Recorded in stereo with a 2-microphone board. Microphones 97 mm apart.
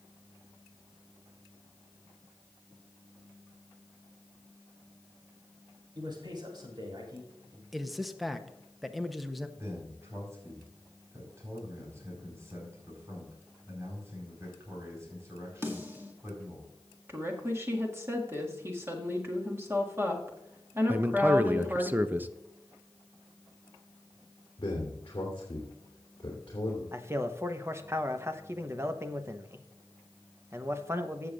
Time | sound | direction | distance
6.0 | a man speaking | 50° right (ahead or behind) | 3.5 m
7.7 | a man speaking | centre (ahead or behind) | 0.8 m
9.6 | a man speaking | 30° right (ahead or behind) | 4.5 m
15.6 | a snare drum | 25° right (ahead or behind) | 2.0 m
17.1 | a woman speaking | 25° right (ahead or behind) | 1.8 m
20.9 | a man speaking | 20° right (ahead or behind) | 0.5 m
24.6 | a man speaking | 40° left (ahead or behind) | 2.5 m
26.9 | a man speaking | 30° right (ahead or behind) | 0.8 m